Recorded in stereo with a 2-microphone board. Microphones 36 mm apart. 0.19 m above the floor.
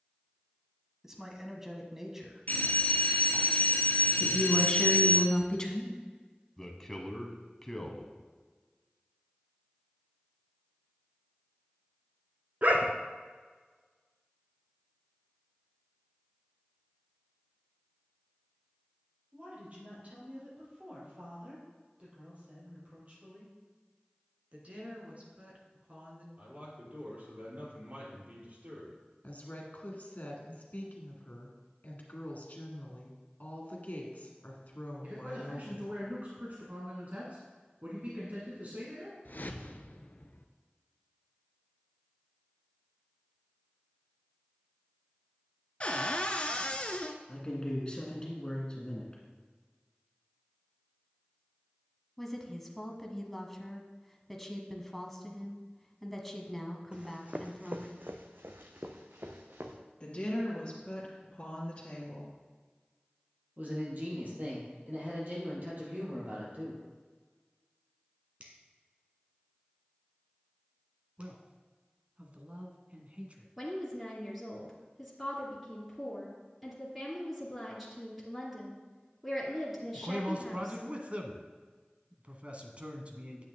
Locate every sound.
1.0 s a man speaking: 15° right (ahead or behind), 1.1 m
2.5 s a bell: 50° left (ahead or behind), 0.9 m
4.2 s a woman speaking: 20° left (ahead or behind), 1.2 m
6.6 s a man speaking: 10° left (ahead or behind), 1.1 m
12.6 s a dog barking: 50° right (ahead or behind), 0.9 m
19.3 s a woman speaking: 40° right (ahead or behind), 4.5 m
24.5 s a woman speaking: 45° right (ahead or behind), 2.5 m
26.4 s a man speaking: 45° right (ahead or behind), 3.5 m
29.2 s a woman speaking: 45° left (ahead or behind), 1.8 m
35.0 s a man speaking: 50° right (ahead or behind), 1.9 m
39.2 s a whoosh: 60° left (ahead or behind), 0.8 m
45.8 s a cupboard door: 35° left (ahead or behind), 0.8 m
47.3 s a man speaking: 25° left (ahead or behind), 1.9 m
52.2 s a woman speaking: 5° left (ahead or behind), 1.2 m
56.9 s running footsteps: 25° right (ahead or behind), 0.9 m; by 59.7 s 70° right (ahead or behind), 1.5 m
60.0 s a woman speaking: 35° left (ahead or behind), 2 m
63.6 s a man speaking: 55° right (ahead or behind), 4.5 m
68.4 s a finger snap: 40° right (ahead or behind), 1.8 m
71.2 s a man speaking: 35° right (ahead or behind), 1.4 m
73.6 s a woman speaking: centre (ahead or behind), 2.5 m
80.0 s a man speaking: 40° right (ahead or behind), 1.2 m